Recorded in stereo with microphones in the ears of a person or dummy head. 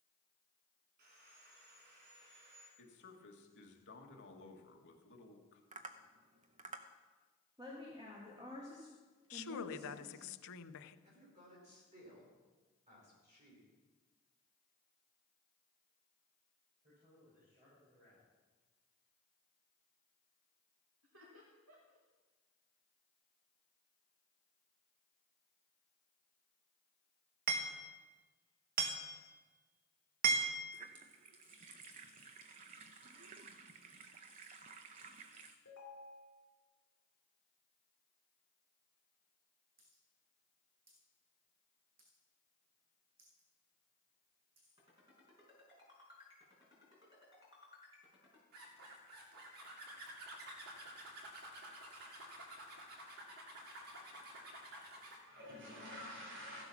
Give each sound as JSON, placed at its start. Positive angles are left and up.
{"t": 1.0, "sound": "sawing", "side_deg": -60, "distance_m": 4.0}
{"t": 2.8, "sound": "a man speaking", "side_deg": 55, "distance_m": 1.7}
{"t": 5.7, "sound": "tapping", "side_deg": -35, "distance_m": 0.8}
{"t": 7.6, "sound": "a woman speaking", "side_deg": -20, "distance_m": 2.5}
{"t": 9.3, "sound": "a woman speaking", "side_deg": 80, "distance_m": 0.7}
{"t": 11.1, "sound": "a man speaking", "side_deg": -35, "distance_m": 5.5}
{"t": 16.8, "sound": "a man speaking", "side_deg": -30, "distance_m": 7.0}
{"t": 21.0, "sound": "laughter", "side_deg": -85, "distance_m": 1.9}
{"t": 27.5, "sound": "hammering", "side_deg": -50, "distance_m": 1.1}
{"t": 30.7, "sound": "a running tap", "side_deg": -35, "distance_m": 0.6}
{"t": 35.6, "sound": "a ringtone", "side_deg": 65, "distance_m": 2.5}
{"t": 39.8, "sound": "a dropped coin", "side_deg": -50, "distance_m": 3.5}
{"t": 44.8, "sound": "a ringtone", "side_deg": -20, "distance_m": 6.0}
{"t": 48.5, "sound": "a zipper", "side_deg": -70, "distance_m": 2.5}
{"t": 55.3, "sound": "a toilet flushing", "side_deg": -70, "distance_m": 2.5}